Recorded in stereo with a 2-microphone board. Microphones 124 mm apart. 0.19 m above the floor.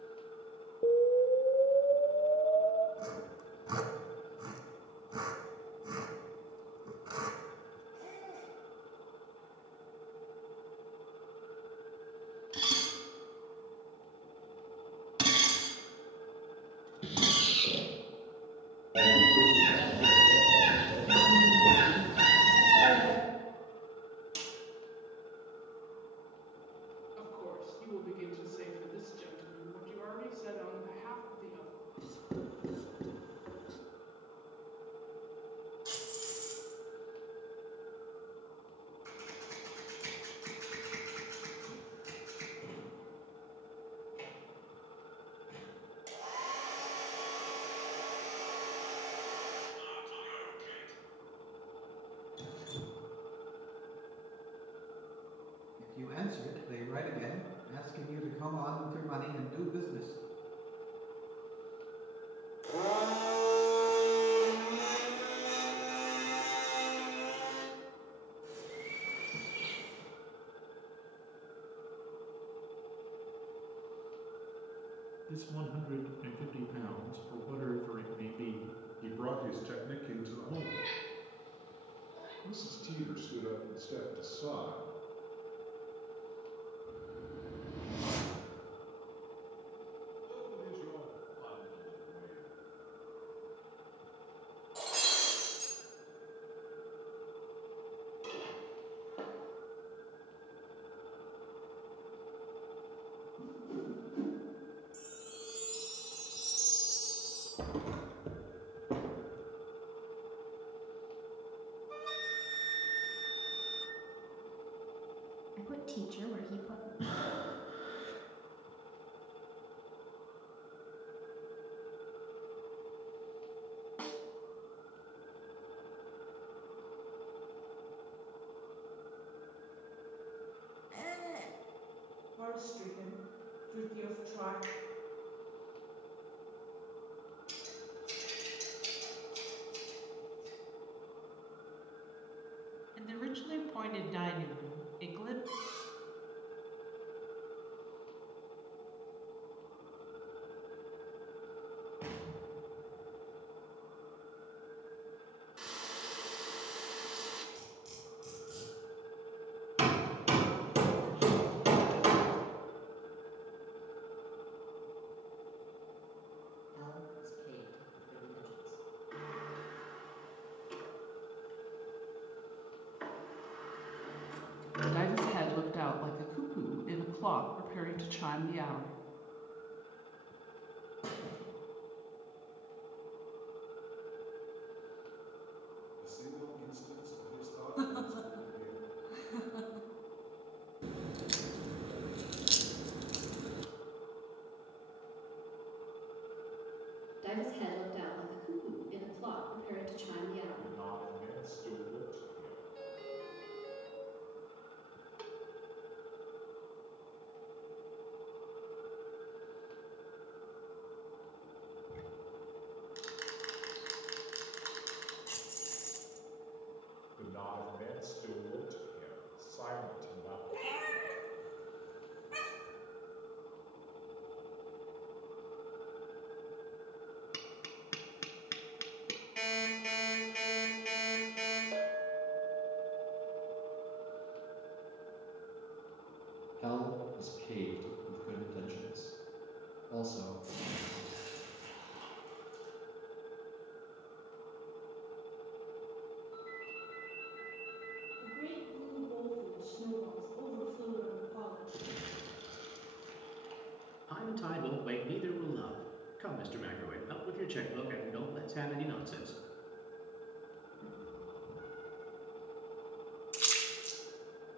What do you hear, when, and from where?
0.8 s an explosion: 85° left, 0.6 m
3.0 s sawing: 35° right (ahead or behind), 1.1 m
7.9 s a squeak: 75° right (ahead or behind), 3.5 m
12.5 s dishes clattering: 40° right (ahead or behind), 1.0 m
17.0 s a squeak: 65° left (ahead or behind), 1.1 m
18.9 s a scream: 70° right (ahead or behind), 4 m
24.4 s a snare drum: 60° right (ahead or behind), 3 m
27.2 s a woman speaking: 5° left (ahead or behind), 4.5 m
32.0 s writing: 5° right (ahead or behind), 1.6 m
35.9 s keys jangling: 35° right (ahead or behind), 1.6 m
39.0 s scissors: 25° right (ahead or behind), 2 m
42.6 s a drawer: 25° left (ahead or behind), 2.5 m
46.1 s a hair dryer: 70° right (ahead or behind), 2.5 m
49.8 s whispering: 55° left (ahead or behind), 2 m
52.4 s dripping: 35° left (ahead or behind), 0.7 m
55.8 s a man speaking: 15° right (ahead or behind), 2.0 m
62.6 s a blender: 55° left (ahead or behind), 2.5 m
68.4 s a bird: 25° right (ahead or behind), 2 m
75.3 s a man speaking: 20° right (ahead or behind), 1.9 m
79.0 s a man speaking: 15° right (ahead or behind), 2 m
80.5 s a cat meowing: 70° left (ahead or behind), 3.5 m
82.4 s a man speaking: 40° right (ahead or behind), 3 m
86.8 s a whoosh: 25° left (ahead or behind), 2 m
90.3 s a man speaking: 40° left (ahead or behind), 2.0 m
94.8 s breaking glass: centre (ahead or behind), 4.5 m
98.2 s dishes clattering: 70° left (ahead or behind), 3 m
103.4 s a whoosh: 50° left (ahead or behind), 3.5 m
104.9 s a chime: 30° left (ahead or behind), 2.5 m
107.6 s a thud: 60° right (ahead or behind), 1.6 m
111.9 s a flute: 5° left (ahead or behind), 0.7 m
115.6 s a woman speaking: 5° left (ahead or behind), 2 m
117.0 s breathing: 60° left (ahead or behind), 2.5 m
124.0 s a snare drum: 15° left (ahead or behind), 0.7 m
130.9 s a squeak: 15° left (ahead or behind), 1.0 m
132.4 s a woman speaking: 45° right (ahead or behind), 4.5 m
134.6 s a finger snap: 50° right (ahead or behind), 2.5 m
137.5 s scissors: 75° right (ahead or behind), 4 m
143.0 s a woman speaking: centre (ahead or behind), 1.5 m
145.4 s a cupboard door: 45° right (ahead or behind), 4.5 m
152.0 s an explosion: 20° right (ahead or behind), 1.2 m
155.6 s frying: 5° right (ahead or behind), 2.5 m
157.6 s cutlery clinking: 5° right (ahead or behind), 4.5 m
159.8 s hammering: 60° right (ahead or behind), 1.9 m
166.7 s a man speaking: 65° left (ahead or behind), 3 m
169.1 s a sliding door: 5° left (ahead or behind), 2 m
174.9 s a woman speaking: 15° left (ahead or behind), 1.1 m
181.0 s a squeak: 50° left (ahead or behind), 3 m
186.0 s a man speaking: 70° right (ahead or behind), 4.5 m
187.8 s laughter: 30° left (ahead or behind), 1.1 m
190.8 s a crack: 55° right (ahead or behind), 0.6 m
197.2 s a woman speaking: 70° right (ahead or behind), 4.5 m
200.6 s a man speaking: 25° right (ahead or behind), 1.6 m
202.8 s a doorbell: 5° left (ahead or behind), 1.8 m
205.2 s a cowbell: 15° right (ahead or behind), 0.9 m
211.9 s ticking: 20° right (ahead or behind), 1.0 m
215.3 s keys jangling: 20° left (ahead or behind), 0.8 m
217.2 s a man speaking: 30° left (ahead or behind), 3 m
220.5 s a cat meowing: 50° left (ahead or behind), 1.5 m
227.3 s tapping: 25° left (ahead or behind), 0.7 m
229.4 s an alarm clock: 5° left (ahead or behind), 2.5 m
231.7 s a clink: 65° right (ahead or behind), 2 m
236.6 s a man speaking: 70° left (ahead or behind), 3.5 m
240.4 s crumpling: 50° right (ahead or behind), 3.5 m
246.3 s a ringtone: 35° left (ahead or behind), 4 m
248.2 s a woman speaking: 70° right (ahead or behind), 5 m
251.7 s crumpling: 50° right (ahead or behind), 1.4 m
254.1 s a man speaking: 10° left (ahead or behind), 2.5 m
260.8 s a cat meowing: 40° left (ahead or behind), 3 m
263.3 s a splash: 20° left (ahead or behind), 1.4 m